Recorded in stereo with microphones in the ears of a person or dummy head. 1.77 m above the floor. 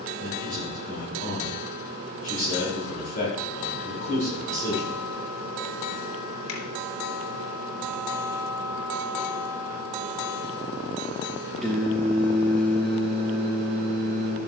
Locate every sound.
0.2 s a man speaking: 45° left (ahead or behind), 5.5 m
6.5 s a finger snap: 40° left (ahead or behind), 3 m
11.6 s singing: centre (ahead or behind), 1.8 m